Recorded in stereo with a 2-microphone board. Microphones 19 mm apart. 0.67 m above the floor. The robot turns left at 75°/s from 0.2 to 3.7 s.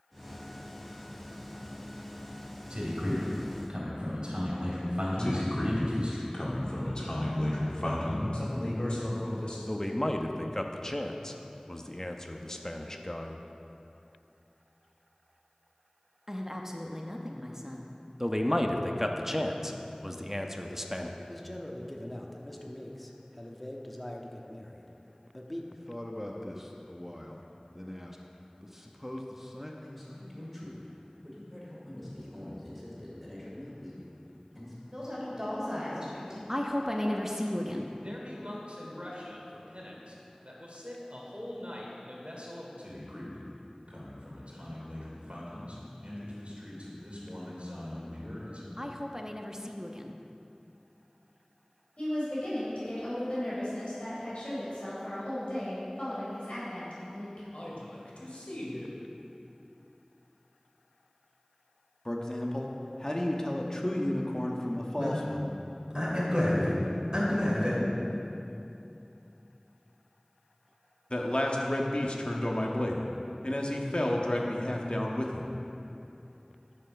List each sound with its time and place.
2.7 s a man speaking: 55° right, 3 m; by 6.2 s 130° right, 3 m
5.2 s a man speaking: 45° left (ahead or behind), 2.0 m
8.3 s a man speaking: 55° left (ahead or behind), 3 m
9.7 s a man speaking: 20° left (ahead or behind), 0.6 m
16.3 s a woman speaking: 20° right (ahead or behind), 0.7 m
18.2 s a man speaking: 20° right (ahead or behind), 0.6 m
21.2 s a man speaking: 5° left (ahead or behind), 0.9 m
25.7 s a man speaking: 15° right (ahead or behind), 0.7 m
29.8 s a man speaking: 15° left (ahead or behind), 2.0 m
34.9 s a woman speaking: 35° right (ahead or behind), 3 m
36.5 s a woman speaking: 20° right (ahead or behind), 0.7 m
38.0 s a man speaking: 70° right (ahead or behind), 2 m
42.8 s a man speaking: 70° right (ahead or behind), 3 m
48.8 s a woman speaking: 30° right (ahead or behind), 0.7 m
52.0 s a woman speaking: 65° left (ahead or behind), 3.5 m
57.5 s a man speaking: 65° left (ahead or behind), 2.5 m
62.0 s a man speaking: 25° left (ahead or behind), 0.9 m
65.0 s a man speaking: 40° right (ahead or behind), 2.5 m
71.1 s a man speaking: 55° left (ahead or behind), 1.0 m